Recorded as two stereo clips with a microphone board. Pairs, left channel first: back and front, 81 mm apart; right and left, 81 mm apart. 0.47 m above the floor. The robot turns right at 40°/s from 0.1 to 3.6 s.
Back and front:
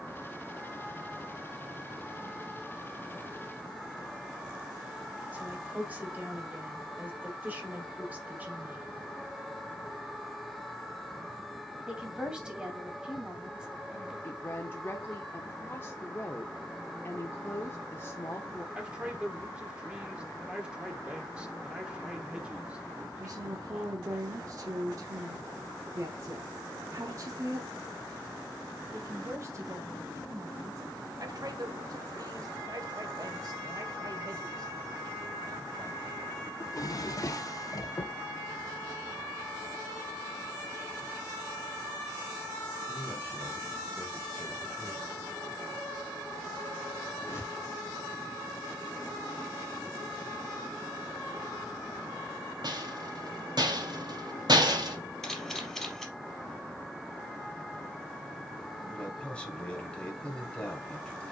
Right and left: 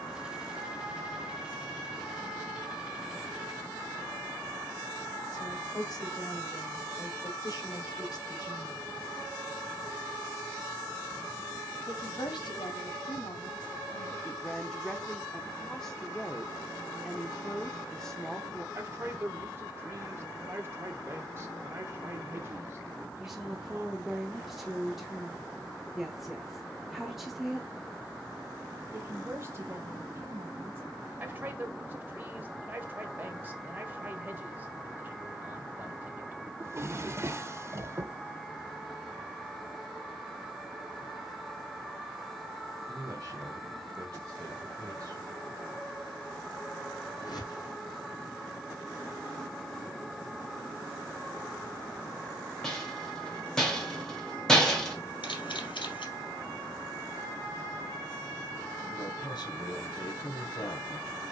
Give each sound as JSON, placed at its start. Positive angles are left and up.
{"t": 5.3, "sound": "a woman speaking", "azimuth_deg": -70, "distance_m": 2.5}
{"t": 11.9, "sound": "a woman speaking", "azimuth_deg": -80, "distance_m": 2.5}
{"t": 14.2, "sound": "a woman speaking", "azimuth_deg": -170, "distance_m": 0.8}
{"t": 18.8, "sound": "a man speaking", "azimuth_deg": 65, "distance_m": 1.2}
{"t": 23.2, "sound": "a woman speaking", "azimuth_deg": 5, "distance_m": 1.0}
{"t": 28.9, "sound": "a woman speaking", "azimuth_deg": 40, "distance_m": 1.8}
{"t": 31.2, "sound": "a man speaking", "azimuth_deg": 25, "distance_m": 1.6}
{"t": 36.6, "sound": "a drawer", "azimuth_deg": 145, "distance_m": 0.6}
{"t": 42.9, "sound": "a man speaking", "azimuth_deg": 55, "distance_m": 1.5}
{"t": 47.1, "sound": "a whoosh", "azimuth_deg": -125, "distance_m": 3.0}
{"t": 52.6, "sound": "a rattle", "azimuth_deg": -5, "distance_m": 2.5}
{"t": 55.2, "sound": "a camera shutter", "azimuth_deg": -95, "distance_m": 4.0}
{"t": 58.9, "sound": "a man speaking", "azimuth_deg": -105, "distance_m": 2.0}